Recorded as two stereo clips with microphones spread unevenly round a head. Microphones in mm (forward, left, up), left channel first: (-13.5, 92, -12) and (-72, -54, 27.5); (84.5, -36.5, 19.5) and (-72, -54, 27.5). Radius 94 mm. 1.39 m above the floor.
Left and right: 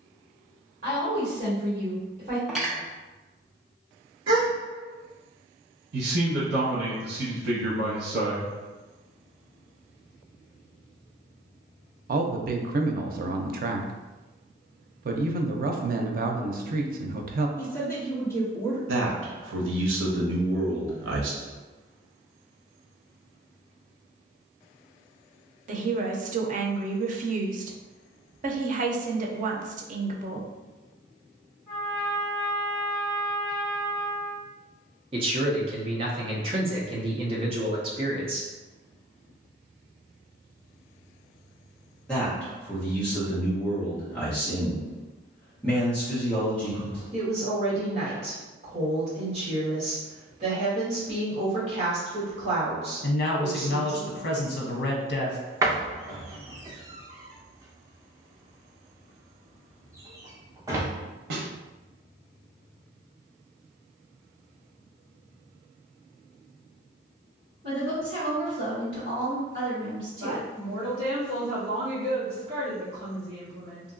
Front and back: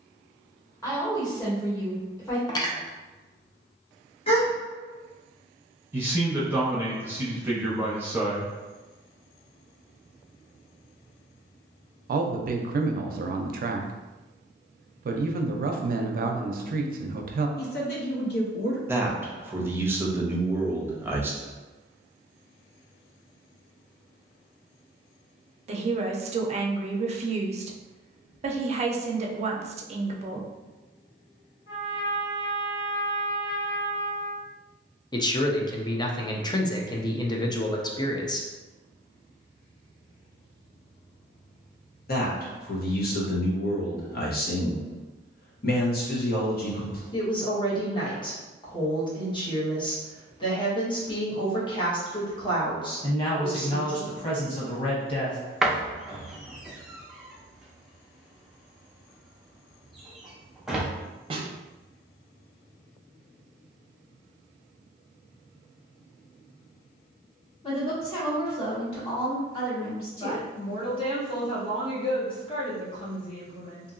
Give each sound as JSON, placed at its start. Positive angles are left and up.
{"t": 0.8, "sound": "a woman speaking", "azimuth_deg": -60, "distance_m": 1.7}
{"t": 2.5, "sound": "cutlery clinking", "azimuth_deg": -45, "distance_m": 0.5}
{"t": 4.3, "sound": "a gasp", "azimuth_deg": -45, "distance_m": 1.1}
{"t": 5.9, "sound": "a man speaking", "azimuth_deg": -95, "distance_m": 1.1}
{"t": 12.1, "sound": "a man speaking", "azimuth_deg": -140, "distance_m": 0.5}
{"t": 17.6, "sound": "a woman speaking", "azimuth_deg": -5, "distance_m": 0.8}
{"t": 18.9, "sound": "a man speaking", "azimuth_deg": -95, "distance_m": 0.8}
{"t": 25.7, "sound": "a woman speaking", "azimuth_deg": -130, "distance_m": 0.5}
{"t": 31.7, "sound": "a trumpet", "azimuth_deg": -20, "distance_m": 1.6}
{"t": 35.1, "sound": "a man speaking", "azimuth_deg": -60, "distance_m": 0.5}
{"t": 42.1, "sound": "a man speaking", "azimuth_deg": -20, "distance_m": 1.0}
{"t": 47.1, "sound": "a woman speaking", "azimuth_deg": -55, "distance_m": 1.4}
{"t": 53.0, "sound": "a man speaking", "azimuth_deg": 70, "distance_m": 0.8}
{"t": 55.6, "sound": "a door slam", "azimuth_deg": -90, "distance_m": 0.6}
{"t": 61.3, "sound": "a snare drum", "azimuth_deg": -115, "distance_m": 0.7}
{"t": 67.6, "sound": "a woman speaking", "azimuth_deg": -45, "distance_m": 1.9}
{"t": 70.2, "sound": "a woman speaking", "azimuth_deg": -50, "distance_m": 0.9}